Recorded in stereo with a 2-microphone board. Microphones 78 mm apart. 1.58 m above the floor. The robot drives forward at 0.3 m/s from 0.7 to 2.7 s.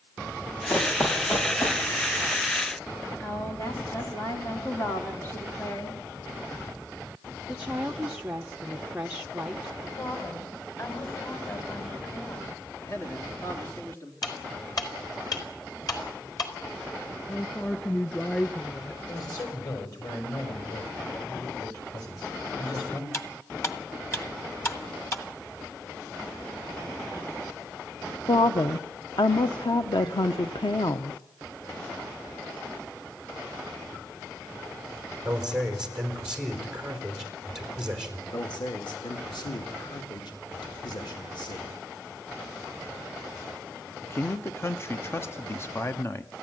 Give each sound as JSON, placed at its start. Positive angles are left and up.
{"t": 0.7, "sound": "running footsteps", "side_deg": 30, "distance_m": 4.5}
{"t": 3.2, "sound": "a woman speaking", "side_deg": 35, "distance_m": 4.5}
{"t": 7.5, "sound": "a woman speaking", "side_deg": -20, "distance_m": 0.8}
{"t": 10.0, "sound": "a woman speaking", "side_deg": 55, "distance_m": 6.0}
{"t": 12.8, "sound": "a man speaking", "side_deg": 30, "distance_m": 3.5}
{"t": 14.2, "sound": "cutlery clinking", "side_deg": 60, "distance_m": 4.0}
{"t": 17.3, "sound": "a woman speaking", "side_deg": 25, "distance_m": 1.5}
{"t": 19.1, "sound": "a man speaking", "side_deg": 55, "distance_m": 6.0}
{"t": 23.1, "sound": "cutlery clinking", "side_deg": 35, "distance_m": 1.8}
{"t": 28.3, "sound": "a woman speaking", "side_deg": 75, "distance_m": 1.0}
{"t": 35.2, "sound": "a man speaking", "side_deg": -10, "distance_m": 4.0}
{"t": 38.3, "sound": "a man speaking", "side_deg": 65, "distance_m": 2.0}
{"t": 44.0, "sound": "a man speaking", "side_deg": 35, "distance_m": 0.9}